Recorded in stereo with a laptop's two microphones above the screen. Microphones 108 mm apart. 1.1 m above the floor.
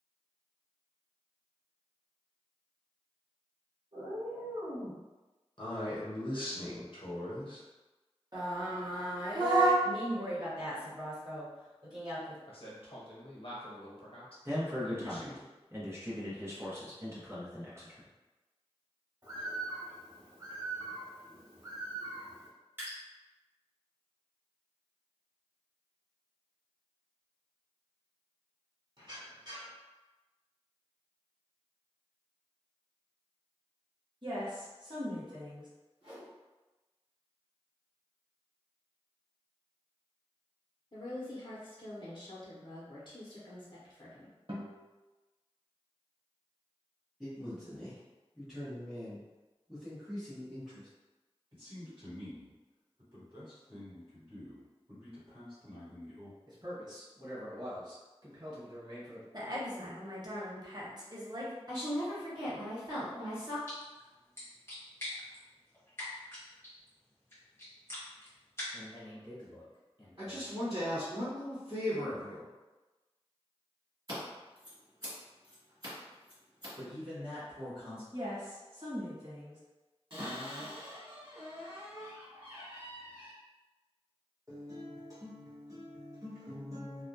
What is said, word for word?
I am listening, Taurus. You needn't worry about that, said Roscoe, looking up with I said tauntingly, laughing a little perhaps. Denford "Then you see." retired and distributed his forces into Plymouth and Exeter. Yes, some new things. The rosy hearthstone and sheltered rug were too circumspect for him. Didmundsene, returned the man, with increasing interest. It seemed to me that the best thing we could do would be to pass the night in the open. His purpose, whatever it was, compelled him to remain for the... The exile, my darling pet, is like... I shall never forget what I felt when I saw... And Annie did look. And I just want to ask one little favor of you. But even that poor Const... Yes, some new things.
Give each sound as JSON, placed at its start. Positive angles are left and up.
{"t": 3.9, "sound": "a cat meowing", "side_deg": -70, "distance_m": 1.0}
{"t": 5.6, "sound": "a man speaking", "side_deg": 50, "distance_m": 0.8}
{"t": 8.3, "sound": "singing", "side_deg": -40, "distance_m": 0.7}
{"t": 9.8, "sound": "a woman speaking", "side_deg": -50, "distance_m": 1.2}
{"t": 12.5, "sound": "a man speaking", "side_deg": 60, "distance_m": 0.9}
{"t": 14.4, "sound": "a man speaking", "side_deg": -25, "distance_m": 0.7}
{"t": 19.2, "sound": "a bird", "side_deg": -30, "distance_m": 1.0}
{"t": 22.8, "sound": "dripping", "side_deg": -20, "distance_m": 0.9}
{"t": 29.0, "sound": "a squeak", "side_deg": -45, "distance_m": 1.4}
{"t": 34.2, "sound": "a woman speaking", "side_deg": -45, "distance_m": 0.8}
{"t": 36.0, "sound": "a whoosh", "side_deg": -50, "distance_m": 1.5}
{"t": 40.9, "sound": "a woman speaking", "side_deg": 50, "distance_m": 0.7}
{"t": 44.5, "sound": "a guitar", "side_deg": -55, "distance_m": 1.0}
{"t": 47.2, "sound": "a man speaking", "side_deg": -5, "distance_m": 0.7}
{"t": 51.5, "sound": "a man speaking", "side_deg": -50, "distance_m": 1.2}
{"t": 56.5, "sound": "a man speaking", "side_deg": -40, "distance_m": 1.2}
{"t": 59.3, "sound": "a woman speaking", "side_deg": -40, "distance_m": 0.8}
{"t": 61.7, "sound": "a woman speaking", "side_deg": -45, "distance_m": 1.3}
{"t": 63.7, "sound": "a splash", "side_deg": 20, "distance_m": 1.3}
{"t": 68.7, "sound": "a man speaking", "side_deg": 45, "distance_m": 1.0}
{"t": 70.2, "sound": "a man speaking", "side_deg": -40, "distance_m": 1.4}
{"t": 74.1, "sound": "scissors", "side_deg": -40, "distance_m": 1.5}
{"t": 76.8, "sound": "a man speaking", "side_deg": -55, "distance_m": 1.0}
{"t": 78.1, "sound": "a woman speaking", "side_deg": -50, "distance_m": 1.2}
{"t": 80.1, "sound": "a cupboard door", "side_deg": -50, "distance_m": 1.4}
{"t": 84.5, "sound": "a guitar", "side_deg": -35, "distance_m": 0.8}